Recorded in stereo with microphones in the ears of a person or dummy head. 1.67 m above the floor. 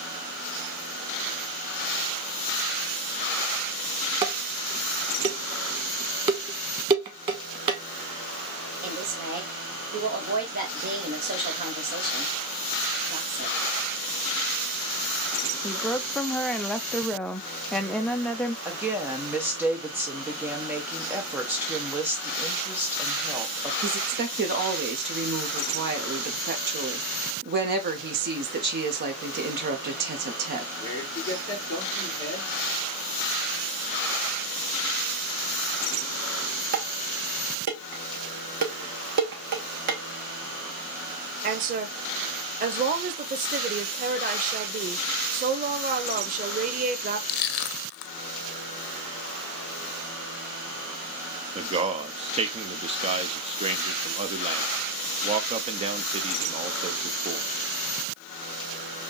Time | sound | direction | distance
4.2 | dishes clattering | 25° right (ahead or behind) | 1.3 m
8.8 | a woman speaking | 45° right (ahead or behind) | 1.6 m
15.6 | a woman speaking | centre (ahead or behind) | 0.6 m
18.6 | a woman speaking | 10° right (ahead or behind) | 1.1 m
23.8 | a woman speaking | 50° right (ahead or behind) | 0.8 m
30.8 | a man speaking | 20° left (ahead or behind) | 2.5 m
36.7 | dishes clattering | 50° right (ahead or behind) | 1.2 m
41.4 | a woman speaking | 40° right (ahead or behind) | 0.9 m
47.3 | crushing | 60° left (ahead or behind) | 0.6 m
51.5 | a man speaking | 35° right (ahead or behind) | 0.6 m